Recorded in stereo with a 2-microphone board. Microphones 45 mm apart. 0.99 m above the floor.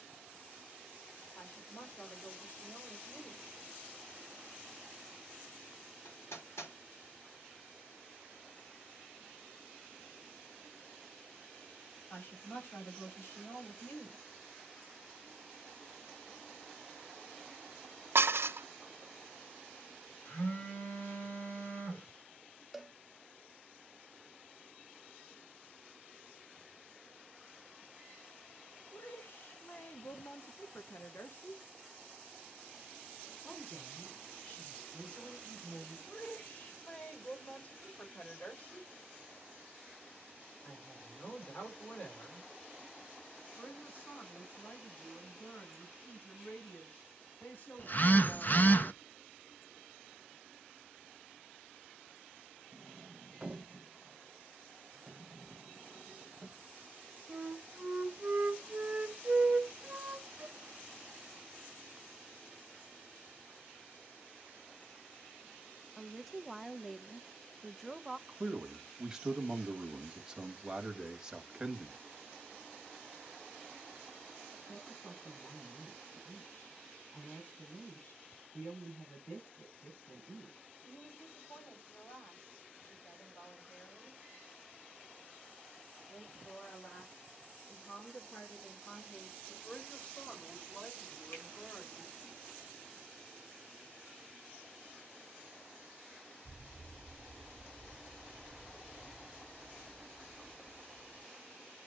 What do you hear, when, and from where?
1.4 s a woman speaking: 65° left (ahead or behind), 4 m
6.0 s hammering: 85° left, 2.5 m
12.1 s a woman speaking: 60° left (ahead or behind), 5.5 m
18.1 s dishes clattering: 65° right (ahead or behind), 0.5 m
20.2 s a phone buzzing: 50° left (ahead or behind), 5.5 m
22.7 s a cowbell: 5° right (ahead or behind), 0.5 m
28.9 s a woman speaking: 60° left (ahead or behind), 0.8 m
33.4 s a woman speaking: 35° left (ahead or behind), 3.5 m
36.1 s a woman speaking: 50° left (ahead or behind), 4 m
40.6 s a man speaking: 55° left (ahead or behind), 4.5 m
43.6 s a woman speaking: 45° left (ahead or behind), 6 m
47.8 s a phone buzzing: 40° left (ahead or behind), 0.7 m
52.7 s a sliding door: 20° right (ahead or behind), 0.7 m
57.3 s a flute: 35° right (ahead or behind), 1.2 m
66.0 s a woman speaking: centre (ahead or behind), 0.7 m
68.3 s a man speaking: 15° right (ahead or behind), 1.4 m
74.7 s a woman speaking: 60° left (ahead or behind), 6.5 m
80.8 s a woman speaking: 65° left (ahead or behind), 5.5 m
86.1 s a woman speaking: 50° left (ahead or behind), 2 m
89.6 s a woman speaking: 35° left (ahead or behind), 2.5 m
91.3 s a finger snap: 70° left (ahead or behind), 5 m
96.5 s an explosion: 25° right (ahead or behind), 1.2 m